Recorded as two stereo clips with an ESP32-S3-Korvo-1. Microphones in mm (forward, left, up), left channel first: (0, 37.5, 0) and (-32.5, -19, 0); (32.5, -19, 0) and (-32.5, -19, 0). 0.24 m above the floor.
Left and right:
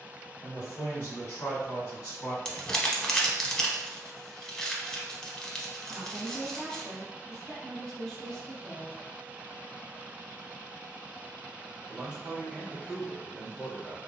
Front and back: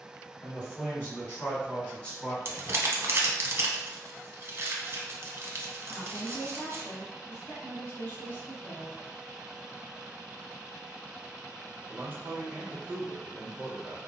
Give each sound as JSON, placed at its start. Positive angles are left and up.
{"t": 0.4, "sound": "a man speaking", "azimuth_deg": 20, "distance_m": 1.8}
{"t": 2.5, "sound": "crumpling", "azimuth_deg": 135, "distance_m": 0.7}
{"t": 5.9, "sound": "a woman speaking", "azimuth_deg": -5, "distance_m": 1.4}
{"t": 11.9, "sound": "a man speaking", "azimuth_deg": 175, "distance_m": 1.0}